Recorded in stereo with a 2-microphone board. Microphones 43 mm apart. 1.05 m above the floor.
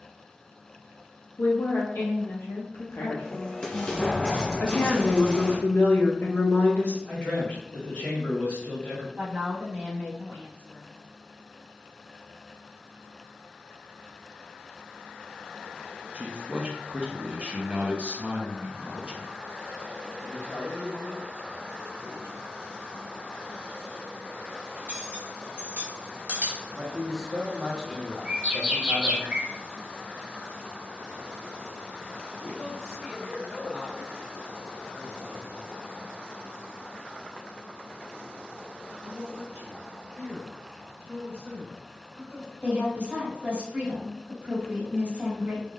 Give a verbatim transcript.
We were at any measure prepared for it. Again, they were so familiar and remind us. I dreamt that the chamber was still there. But now the man made no answer. She flushed quickly as she nodded, smiling acknowledgement. But he discovered much in life that he thought of. You don't see it here, no. They have besides less freedom, appropriate in a sacred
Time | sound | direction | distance
1.4 | a woman speaking | 80° left | 1.3 m
3.2 | an explosion | 25° left (ahead or behind) | 1.2 m
4.6 | a woman speaking | 60° left (ahead or behind) | 1.2 m
7.1 | a man speaking | 40° left (ahead or behind) | 1.3 m
9.2 | a woman speaking | 40° right (ahead or behind) | 1.7 m
16.1 | a man speaking | 25° right (ahead or behind) | 0.7 m
20.2 | a man speaking | 60° right (ahead or behind) | 1.2 m
24.8 | cutlery clinking | 50° right (ahead or behind) | 1.3 m
26.7 | a man speaking | 5° right (ahead or behind) | 1.1 m
28.2 | a bird | 30° right (ahead or behind) | 0.9 m
32.4 | a man speaking | 5° left (ahead or behind) | 1.6 m
39.0 | a man speaking | 85° right | 1.4 m
42.6 | a woman speaking | 35° right (ahead or behind) | 1.8 m